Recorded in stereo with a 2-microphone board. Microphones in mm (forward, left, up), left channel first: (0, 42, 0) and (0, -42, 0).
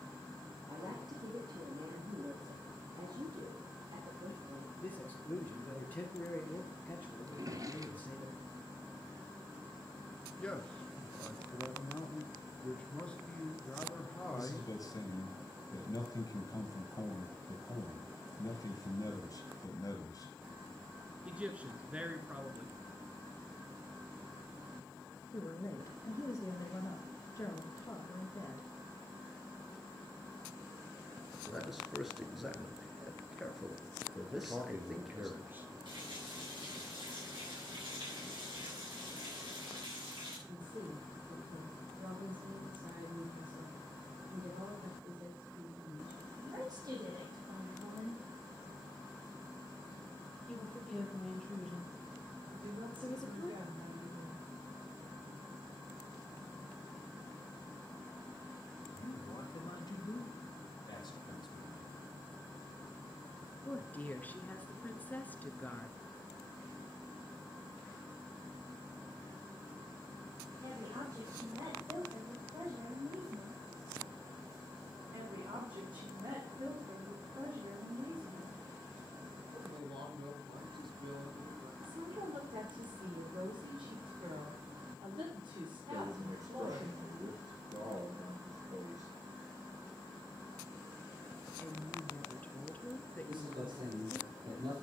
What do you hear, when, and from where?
0.7 s a woman speaking: 60° right (ahead or behind), 3 m
4.8 s a man speaking: 20° left (ahead or behind), 2.5 m
7.3 s a drawer: 45° right (ahead or behind), 0.7 m
10.4 s a man speaking: 15° left (ahead or behind), 1.5 m
14.3 s a man speaking: 45° left (ahead or behind), 2 m
21.2 s a man speaking: 15° right (ahead or behind), 1.0 m
25.3 s a woman speaking: 35° left (ahead or behind), 1.8 m
31.5 s a man speaking: 5° right (ahead or behind), 1.6 m
34.3 s a man speaking: 25° right (ahead or behind), 1.6 m
35.9 s a running tap: 70° right (ahead or behind), 7 m
40.5 s a woman speaking: 70° right (ahead or behind), 6.5 m
46.4 s a woman speaking: 50° right (ahead or behind), 4.5 m
50.5 s a woman speaking: 5° left (ahead or behind), 2.5 m
52.5 s a woman speaking: 70° right (ahead or behind), 6.5 m
58.9 s a man speaking: 50° left (ahead or behind), 1.8 m
63.6 s a woman speaking: 20° left (ahead or behind), 1.1 m
70.6 s a woman speaking: 40° right (ahead or behind), 5.5 m
75.1 s a woman speaking: 75° right (ahead or behind), 7.5 m
79.5 s a man speaking: 65° right (ahead or behind), 3.5 m
81.8 s a woman speaking: 70° right (ahead or behind), 6.5 m
85.9 s a man speaking: 45° right (ahead or behind), 8 m
91.6 s a woman speaking: 20° left (ahead or behind), 1.0 m
93.3 s a man speaking: 65° right (ahead or behind), 5.5 m